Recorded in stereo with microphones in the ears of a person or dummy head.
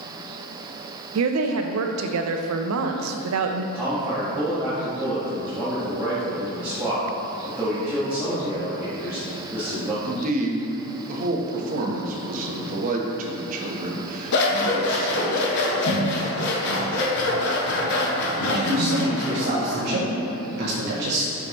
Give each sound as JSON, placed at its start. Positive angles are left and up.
{"t": 1.1, "sound": "a woman speaking", "side_deg": -80, "distance_m": 0.6}
{"t": 3.7, "sound": "a man speaking", "side_deg": -15, "distance_m": 1.7}
{"t": 10.0, "sound": "a man speaking", "side_deg": -50, "distance_m": 1.1}
{"t": 14.3, "sound": "scissors", "side_deg": 60, "distance_m": 1.5}
{"t": 18.5, "sound": "a man speaking", "side_deg": -60, "distance_m": 1.0}